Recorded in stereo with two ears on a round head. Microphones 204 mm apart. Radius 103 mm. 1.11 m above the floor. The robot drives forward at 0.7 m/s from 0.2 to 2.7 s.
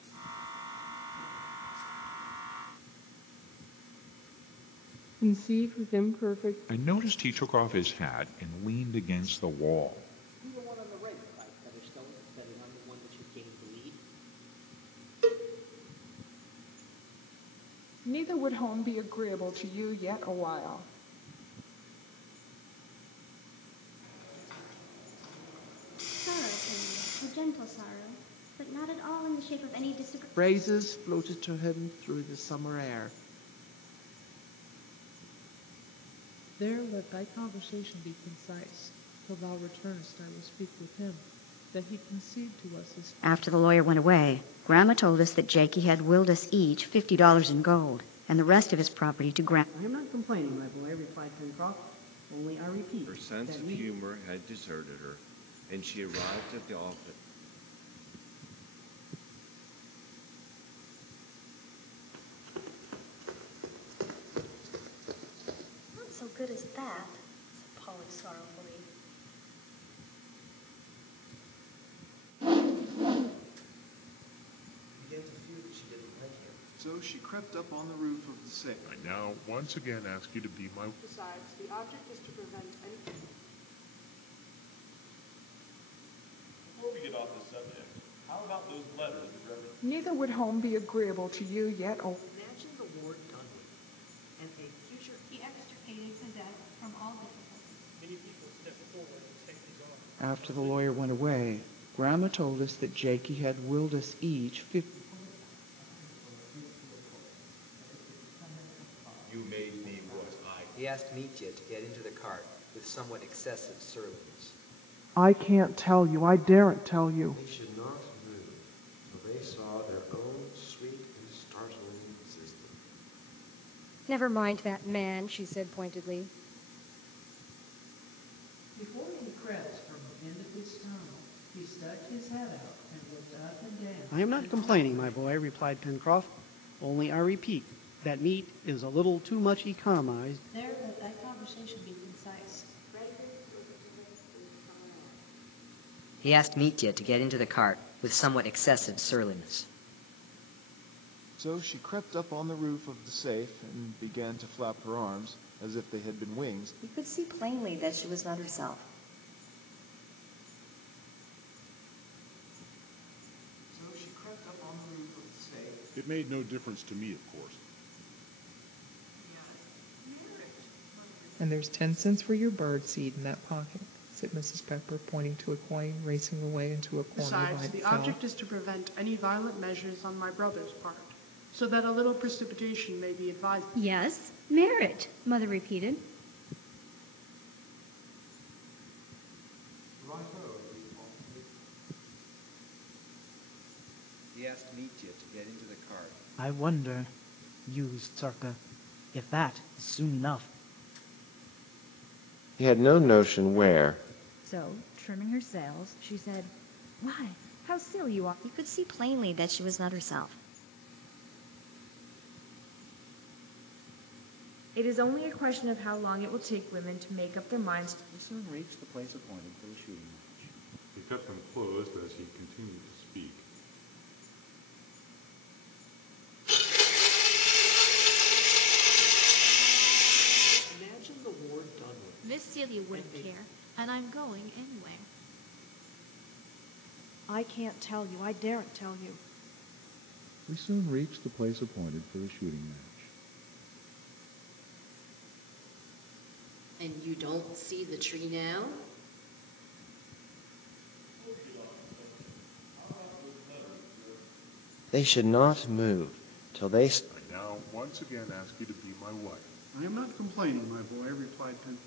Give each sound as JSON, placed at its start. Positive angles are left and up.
{"t": 5.2, "sound": "a woman speaking", "side_deg": 10, "distance_m": 0.9}
{"t": 6.7, "sound": "a man speaking", "side_deg": 40, "distance_m": 0.7}
{"t": 10.4, "sound": "a man speaking", "side_deg": -30, "distance_m": 3.5}
{"t": 15.2, "sound": "a cowbell", "side_deg": -65, "distance_m": 1.8}
{"t": 18.1, "sound": "a woman speaking", "side_deg": 25, "distance_m": 1.7}
{"t": 24.0, "sound": "a hiss", "side_deg": 55, "distance_m": 9.0}
{"t": 26.2, "sound": "a woman speaking", "side_deg": 60, "distance_m": 2.5}
{"t": 30.4, "sound": "a woman speaking", "side_deg": 50, "distance_m": 0.9}
{"t": 36.6, "sound": "a woman speaking", "side_deg": 45, "distance_m": 1.1}
{"t": 43.2, "sound": "a woman speaking", "side_deg": 70, "distance_m": 0.6}
{"t": 49.7, "sound": "a man speaking", "side_deg": -55, "distance_m": 2.0}
{"t": 53.1, "sound": "a man speaking", "side_deg": -45, "distance_m": 1.1}
{"t": 56.1, "sound": "a gunshot", "side_deg": -60, "distance_m": 8.5}
{"t": 62.1, "sound": "running footsteps", "side_deg": -70, "distance_m": 3.5}
{"t": 65.9, "sound": "a woman speaking", "side_deg": 0, "distance_m": 5.5}
{"t": 72.4, "sound": "a whoosh", "side_deg": -25, "distance_m": 2.0}
{"t": 74.9, "sound": "a man speaking", "side_deg": -50, "distance_m": 5.5}
{"t": 76.8, "sound": "a man speaking", "side_deg": -75, "distance_m": 1.9}
{"t": 78.8, "sound": "a man speaking", "side_deg": 45, "distance_m": 1.0}
{"t": 81.0, "sound": "a woman speaking", "side_deg": 15, "distance_m": 3.5}
{"t": 83.1, "sound": "a sliding door", "side_deg": -5, "distance_m": 3.5}
{"t": 86.7, "sound": "a man speaking", "side_deg": 40, "distance_m": 6.0}
{"t": 89.8, "sound": "a woman speaking", "side_deg": 15, "distance_m": 1.5}
{"t": 92.3, "sound": "a man speaking", "side_deg": 85, "distance_m": 4.0}
{"t": 95.3, "sound": "a woman speaking", "side_deg": 30, "distance_m": 8.5}
{"t": 98.0, "sound": "a man speaking", "side_deg": -45, "distance_m": 5.0}
{"t": 100.2, "sound": "a woman speaking", "side_deg": -30, "distance_m": 0.8}
{"t": 104.9, "sound": "a man speaking", "side_deg": 0, "distance_m": 7.0}
{"t": 109.3, "sound": "a man speaking", "side_deg": -50, "distance_m": 5.0}
{"t": 110.8, "sound": "a man speaking", "side_deg": 5, "distance_m": 4.5}
{"t": 115.2, "sound": "a woman speaking", "side_deg": -10, "distance_m": 0.5}
{"t": 117.3, "sound": "a man speaking", "side_deg": 80, "distance_m": 4.0}
{"t": 124.1, "sound": "a woman speaking", "side_deg": 0, "distance_m": 0.6}
{"t": 128.8, "sound": "a woman speaking", "side_deg": 45, "distance_m": 7.5}
{"t": 134.1, "sound": "a man speaking", "side_deg": 40, "distance_m": 0.6}
{"t": 140.5, "sound": "a woman speaking", "side_deg": 30, "distance_m": 8.5}
{"t": 142.9, "sound": "a woman speaking", "side_deg": 80, "distance_m": 4.0}
{"t": 146.2, "sound": "a man speaking", "side_deg": 65, "distance_m": 0.7}
{"t": 151.4, "sound": "a man speaking", "side_deg": -20, "distance_m": 0.8}
{"t": 156.8, "sound": "a woman speaking", "side_deg": -15, "distance_m": 2.5}
{"t": 163.7, "sound": "a man speaking", "side_deg": 80, "distance_m": 9.0}
{"t": 166.0, "sound": "a man speaking", "side_deg": -35, "distance_m": 0.7}
{"t": 169.2, "sound": "a woman speaking", "side_deg": -75, "distance_m": 6.0}
{"t": 171.4, "sound": "a woman speaking", "side_deg": -35, "distance_m": 0.8}
{"t": 177.2, "sound": "a woman speaking", "side_deg": -55, "distance_m": 2.0}
{"t": 183.8, "sound": "a woman speaking", "side_deg": -40, "distance_m": 0.9}
{"t": 190.0, "sound": "a man speaking", "side_deg": -10, "distance_m": 10.0}
{"t": 194.3, "sound": "a man speaking", "side_deg": -45, "distance_m": 1.9}
{"t": 196.4, "sound": "a man speaking", "side_deg": 5, "distance_m": 0.6}
{"t": 202.6, "sound": "a man speaking", "side_deg": 25, "distance_m": 0.5}
{"t": 204.5, "sound": "a woman speaking", "side_deg": 40, "distance_m": 0.7}
{"t": 208.4, "sound": "a woman speaking", "side_deg": -65, "distance_m": 0.5}
{"t": 214.8, "sound": "a woman speaking", "side_deg": -55, "distance_m": 2.0}
{"t": 218.1, "sound": "a man speaking", "side_deg": -15, "distance_m": 1.9}
{"t": 221.0, "sound": "a man speaking", "side_deg": -75, "distance_m": 2.5}
{"t": 226.5, "sound": "a blender", "side_deg": 35, "distance_m": 3.0}
{"t": 230.7, "sound": "a man speaking", "side_deg": 35, "distance_m": 4.0}
{"t": 232.2, "sound": "a woman speaking", "side_deg": -60, "distance_m": 1.1}
{"t": 237.3, "sound": "a woman speaking", "side_deg": 30, "distance_m": 1.0}
{"t": 240.5, "sound": "a man speaking", "side_deg": -45, "distance_m": 0.6}
{"t": 246.8, "sound": "a woman speaking", "side_deg": -55, "distance_m": 3.0}
{"t": 251.1, "sound": "a man speaking", "side_deg": -40, "distance_m": 6.5}
{"t": 254.9, "sound": "a man speaking", "side_deg": 30, "distance_m": 0.6}
{"t": 257.1, "sound": "a man speaking", "side_deg": 15, "distance_m": 2.0}
{"t": 259.7, "sound": "a man speaking", "side_deg": -60, "distance_m": 2.5}